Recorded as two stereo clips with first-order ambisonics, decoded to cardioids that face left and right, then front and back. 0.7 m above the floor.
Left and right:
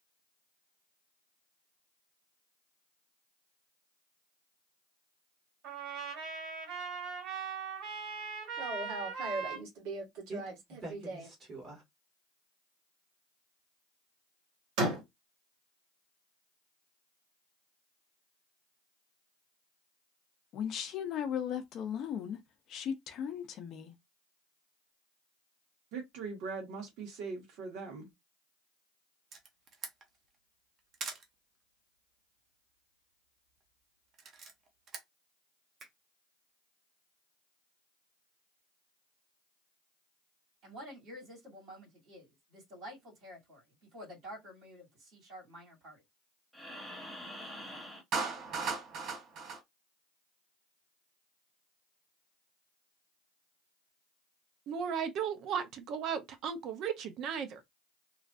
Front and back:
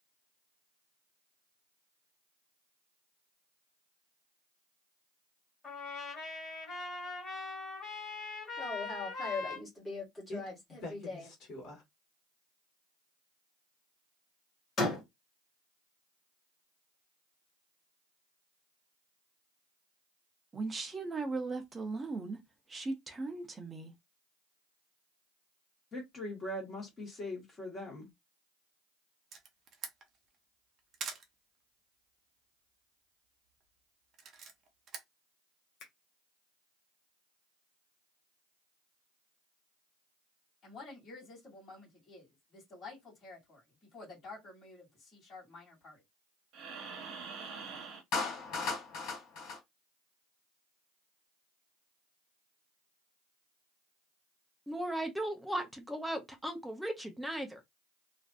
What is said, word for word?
Oh, how tired I used to be of the drives it every day. To, uh... When she and I were left alone, she turned to me. Victory bread must be saved for them. And what an irresistible moment it is, this delightful territory, before the darker mood of the C-sharp minor party. Nor I don't want to go out to Uncle Richard neither.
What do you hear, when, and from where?
5.6 s a trumpet: 70° right, 1.8 m
8.6 s a woman speaking: 85° right, 1.5 m
10.3 s a woman speaking: 35° right, 1.6 m
14.8 s a door slam: 65° right, 1.8 m
20.5 s a woman speaking: 110° left, 0.6 m
25.9 s a woman speaking: 70° right, 1.4 m
29.3 s a camera shutter: 135° right, 0.6 m
35.8 s a finger snap: 30° right, 1.0 m
40.6 s a woman speaking: 55° right, 2 m
46.5 s breathing: 170° right, 0.9 m
48.1 s a clap: 45° right, 2 m
54.7 s a woman speaking: 90° right, 0.5 m